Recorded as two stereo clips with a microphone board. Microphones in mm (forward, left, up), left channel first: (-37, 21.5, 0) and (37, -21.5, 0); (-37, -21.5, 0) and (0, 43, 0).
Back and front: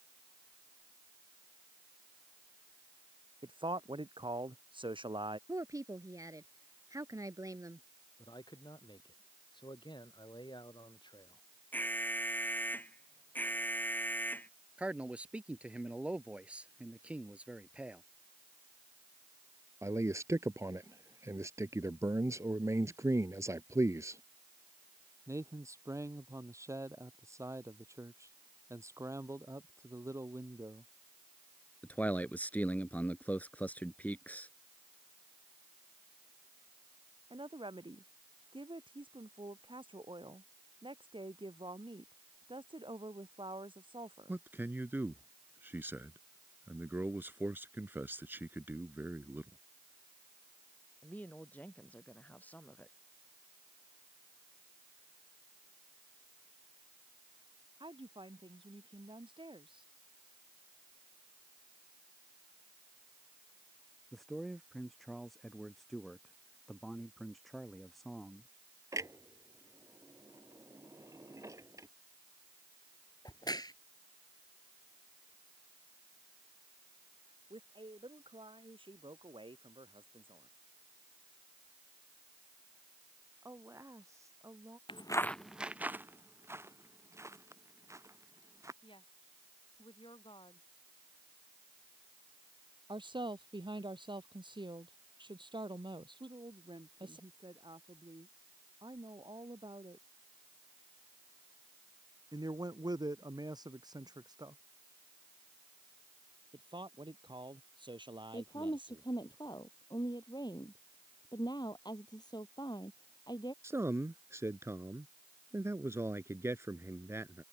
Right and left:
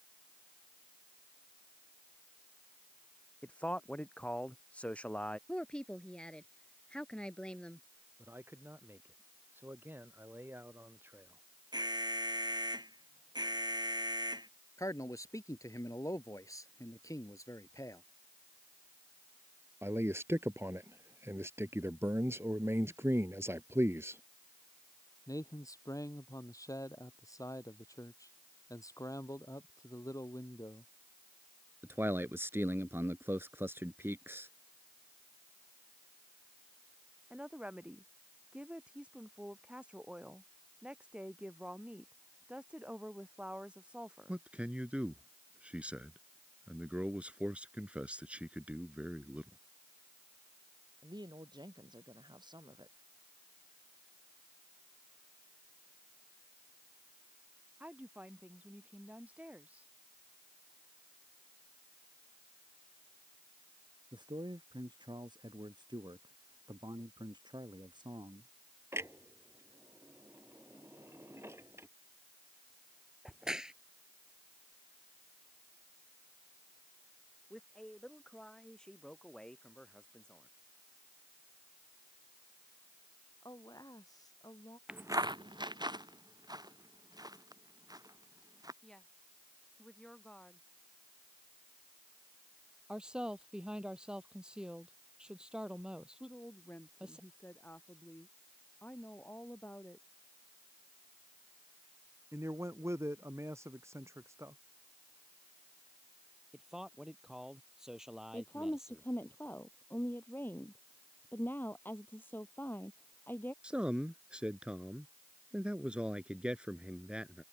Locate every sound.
3.4 s a man speaking: 45° right
5.5 s a woman speaking: 50° right
8.2 s a man speaking: 120° left
11.7 s an alarm: 80° left
14.8 s a man speaking: 100° right
19.8 s a man speaking: 15° left
25.3 s a man speaking: 80° right
31.8 s a man speaking: 90° left
37.3 s a woman speaking: 15° right
44.3 s a man speaking: 5° left
51.0 s a woman speaking: 80° left
57.8 s a woman speaking: 10° right
64.1 s a man speaking: 60° left
68.9 s a clunk: 15° left
73.2 s a crack: 140° left
77.5 s a man speaking: 40° right
83.4 s a woman speaking: 85° right
84.9 s footsteps: 140° left; by 88.7 s 25° left
88.8 s a woman speaking: 155° left
92.9 s a woman speaking: 20° right
96.2 s a woman speaking: 55° right
102.3 s a man speaking: 10° left
106.5 s a man speaking: 25° right
108.3 s a woman speaking: straight behind
113.6 s a man speaking: 5° right